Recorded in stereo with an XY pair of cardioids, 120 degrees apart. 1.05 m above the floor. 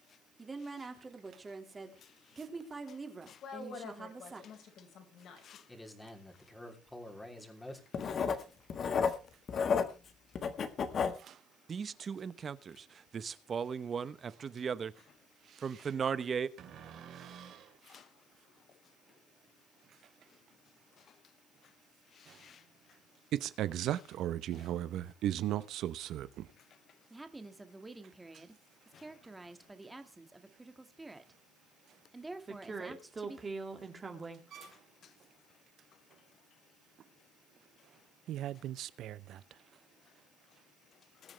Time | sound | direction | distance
0.4 | a woman speaking | 20° right | 3 m
3.4 | a woman speaking | 60° left | 5 m
5.7 | a man speaking | 10° left | 3 m
7.9 | writing | 45° left | 1.5 m
11.7 | a man speaking | 35° right | 0.9 m
16.6 | a cupboard door | 60° right | 3 m
23.3 | a man speaking | 65° right | 0.8 m
27.1 | a woman speaking | 10° right | 1.7 m
32.5 | a woman speaking | 25° right | 2 m
34.5 | a violin | 50° right | 5 m
38.3 | a man speaking | 65° right | 0.6 m